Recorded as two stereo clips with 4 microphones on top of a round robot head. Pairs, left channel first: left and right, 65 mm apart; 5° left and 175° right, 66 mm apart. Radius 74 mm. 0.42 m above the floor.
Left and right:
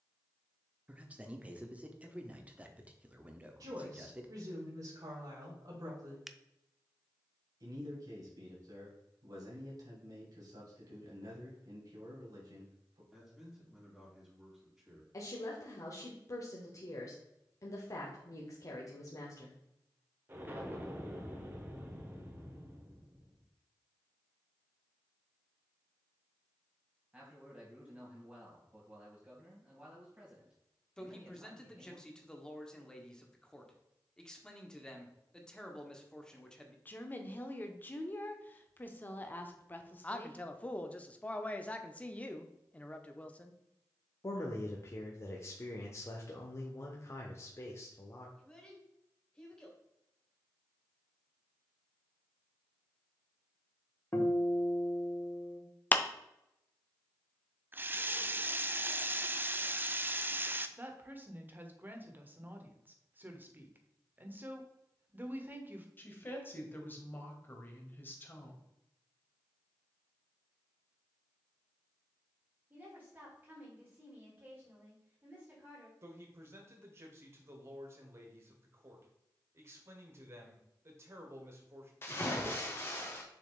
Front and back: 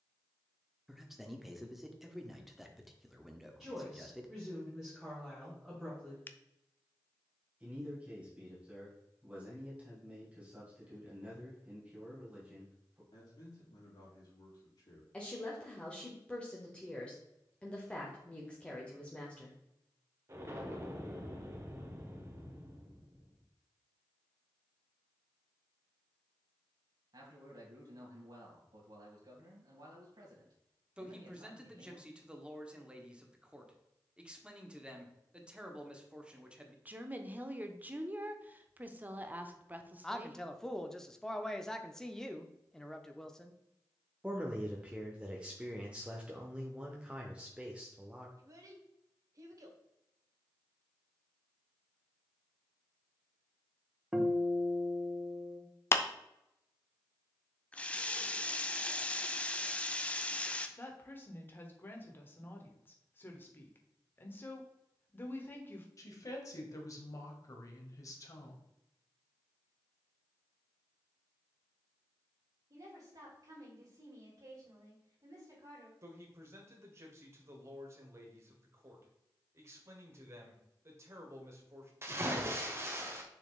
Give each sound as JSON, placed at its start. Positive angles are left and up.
{"t": 0.9, "sound": "a man speaking", "azimuth_deg": -95, "distance_m": 1.1}
{"t": 3.6, "sound": "a woman speaking", "azimuth_deg": -90, "distance_m": 3.0}
{"t": 6.3, "sound": "a finger snap", "azimuth_deg": -5, "distance_m": 0.6}
{"t": 7.6, "sound": "a man speaking", "azimuth_deg": -105, "distance_m": 2.5}
{"t": 13.1, "sound": "a man speaking", "azimuth_deg": -10, "distance_m": 4.0}
{"t": 15.1, "sound": "a woman speaking", "azimuth_deg": 75, "distance_m": 1.4}
{"t": 20.3, "sound": "an explosion", "azimuth_deg": -140, "distance_m": 1.5}
{"t": 27.1, "sound": "a man speaking", "azimuth_deg": -160, "distance_m": 3.0}
{"t": 31.0, "sound": "a man speaking", "azimuth_deg": 145, "distance_m": 1.3}
{"t": 36.9, "sound": "a woman speaking", "azimuth_deg": 135, "distance_m": 1.0}
{"t": 40.0, "sound": "a man speaking", "azimuth_deg": 75, "distance_m": 0.7}
{"t": 44.2, "sound": "a man speaking", "azimuth_deg": 115, "distance_m": 1.0}
{"t": 48.4, "sound": "a child speaking", "azimuth_deg": 165, "distance_m": 1.8}
{"t": 54.1, "sound": "a guitar", "azimuth_deg": 115, "distance_m": 1.6}
{"t": 55.9, "sound": "a clap", "azimuth_deg": 35, "distance_m": 0.7}
{"t": 57.7, "sound": "a running tap", "azimuth_deg": -55, "distance_m": 0.6}
{"t": 60.8, "sound": "a woman speaking", "azimuth_deg": -40, "distance_m": 1.4}
{"t": 66.0, "sound": "a woman speaking", "azimuth_deg": 35, "distance_m": 1.9}
{"t": 72.7, "sound": "a woman speaking", "azimuth_deg": -150, "distance_m": 3.5}
{"t": 76.0, "sound": "a man speaking", "azimuth_deg": -135, "distance_m": 1.6}
{"t": 82.0, "sound": "a splash", "azimuth_deg": 140, "distance_m": 1.5}